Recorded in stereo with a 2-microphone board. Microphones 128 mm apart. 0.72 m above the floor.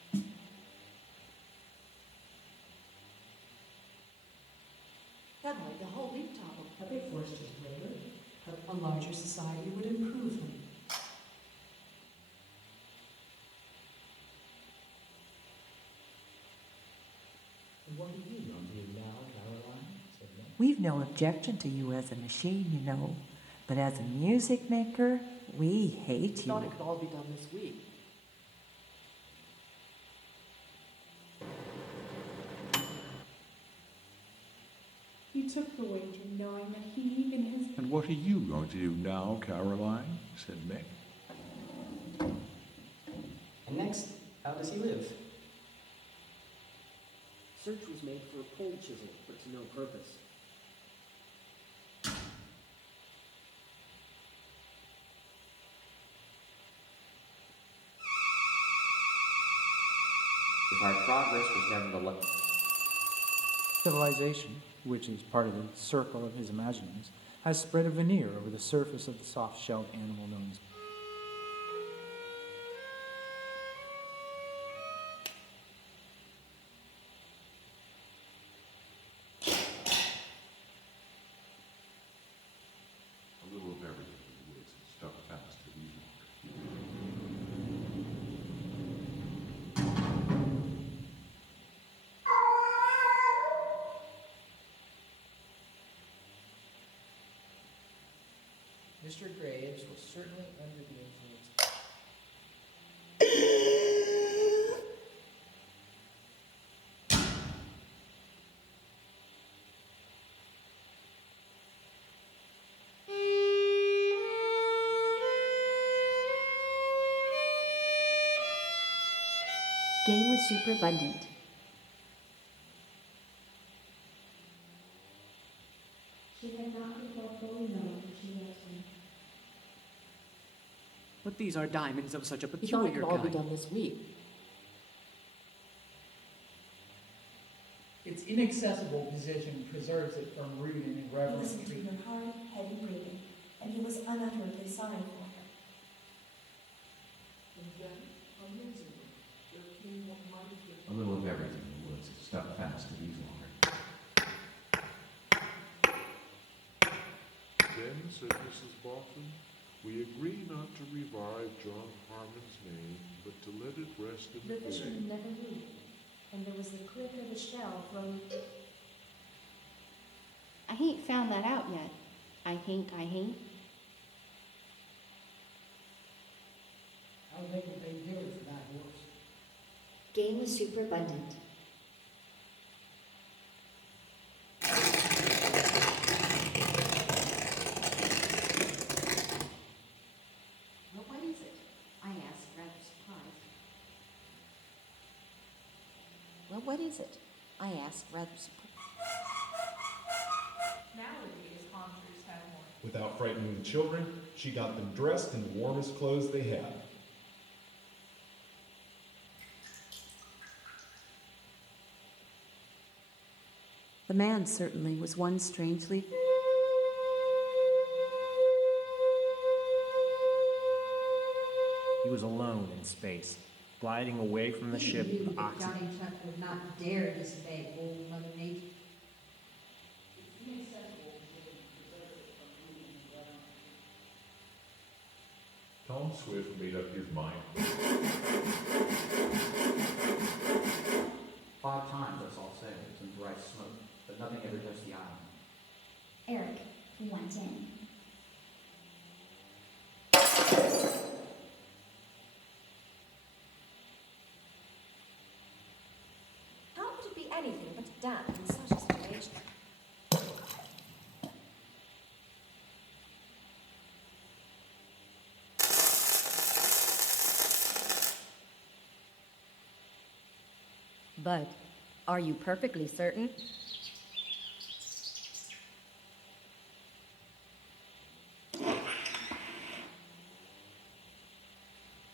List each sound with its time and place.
0.1 s a snare drum: 15° left (ahead or behind), 0.5 m
5.4 s a woman speaking: 50° right (ahead or behind), 3 m
6.8 s a woman speaking: 15° left (ahead or behind), 6.5 m
8.7 s a woman speaking: 55° right (ahead or behind), 5 m
10.9 s a camera shutter: 40° right (ahead or behind), 4.5 m
17.9 s a man speaking: 60° left (ahead or behind), 3 m
20.6 s a woman speaking: 20° right (ahead or behind), 0.8 m
26.4 s a woman speaking: 10° right (ahead or behind), 1.7 m
31.4 s a microwave: 5° left (ahead or behind), 0.5 m
35.3 s a woman speaking: 55° left (ahead or behind), 1.6 m
37.8 s a man speaking: 5° right (ahead or behind), 0.7 m
41.3 s a sliding door: 35° left (ahead or behind), 0.7 m
43.7 s a man speaking: 75° right (ahead or behind), 3.5 m
47.6 s a man speaking: 60° right (ahead or behind), 1.3 m
52.0 s a door slam: centre (ahead or behind), 6 m
58.0 s an alarm: 30° left (ahead or behind), 9 m
60.7 s a man speaking: 35° left (ahead or behind), 1.3 m
62.2 s a phone ringing: 60° right (ahead or behind), 1.0 m
63.9 s a man speaking: 45° right (ahead or behind), 0.6 m
70.7 s a violin: 5° right (ahead or behind), 5.5 m
75.2 s a finger snap: 40° left (ahead or behind), 1.1 m
79.4 s a camera shutter: 50° left (ahead or behind), 8 m
83.4 s a man speaking: 5° right (ahead or behind), 5 m
86.4 s a sliding door: 5° right (ahead or behind), 6 m
92.2 s a scream: 70° left (ahead or behind), 9 m
99.0 s a man speaking: 50° right (ahead or behind), 2.5 m
101.6 s a camera shutter: 30° right (ahead or behind), 1.2 m
103.2 s breathing: 75° left (ahead or behind), 0.6 m
107.1 s a door slam: 65° left (ahead or behind), 8 m
113.1 s a violin: 50° left (ahead or behind), 2 m
120.0 s a woman speaking: 5° left (ahead or behind), 0.6 m
126.3 s a woman speaking: 30° left (ahead or behind), 9 m
131.2 s a man speaking: 5° right (ahead or behind), 0.7 m
132.6 s a woman speaking: 40° left (ahead or behind), 1.0 m
138.1 s a woman speaking: 75° left (ahead or behind), 3.5 m
141.3 s a woman speaking: 50° left (ahead or behind), 4.5 m
147.6 s a woman speaking: 45° left (ahead or behind), 7.5 m
150.9 s a man speaking: 50° right (ahead or behind), 4.5 m
153.6 s hammering: 65° right (ahead or behind), 0.9 m
157.7 s a man speaking: 15° left (ahead or behind), 1.4 m
164.4 s a woman speaking: 30° left (ahead or behind), 3 m
168.3 s a cowbell: 40° right (ahead or behind), 4 m
170.7 s a woman speaking: 60° left (ahead or behind), 0.9 m
177.3 s a man speaking: 45° left (ahead or behind), 4 m
180.1 s a woman speaking: 60° left (ahead or behind), 2.5 m
184.6 s tearing paper: 20° left (ahead or behind), 1.1 m
190.9 s a woman speaking: 10° left (ahead or behind), 5 m
196.5 s a woman speaking: 40° right (ahead or behind), 0.8 m
198.8 s a squeak: 15° left (ahead or behind), 0.6 m
200.9 s a woman speaking: 20° left (ahead or behind), 4 m
202.8 s a man speaking: 55° right (ahead or behind), 2.5 m
209.4 s dripping: 40° left (ahead or behind), 5.5 m
214.1 s a woman speaking: 20° left (ahead or behind), 0.6 m
216.1 s a flute: 35° left (ahead or behind), 5 m
222.0 s a man speaking: 15° right (ahead or behind), 0.7 m
224.7 s a woman speaking: 60° right (ahead or behind), 4.5 m
230.2 s a woman speaking: 50° left (ahead or behind), 7.5 m
235.8 s a man speaking: 25° right (ahead or behind), 2.5 m
237.6 s sawing: 75° right (ahead or behind), 1.3 m
241.6 s a man speaking: 15° right (ahead or behind), 3 m
246.3 s a woman speaking: 45° left (ahead or behind), 4 m
250.1 s breaking glass: 50° right (ahead or behind), 2.5 m
256.8 s a woman speaking: 45° right (ahead or behind), 1.9 m
258.3 s running footsteps: 40° right (ahead or behind), 1.0 m; by 259.6 s 25° left (ahead or behind), 1.4 m
260.1 s a splash: 50° left (ahead or behind), 1.1 m
265.6 s frying: 25° right (ahead or behind), 1.3 m
271.2 s a woman speaking: 10° left (ahead or behind), 0.5 m
273.4 s a bird: 40° right (ahead or behind), 3 m
278.5 s a squeak: 60° right (ahead or behind), 1.6 m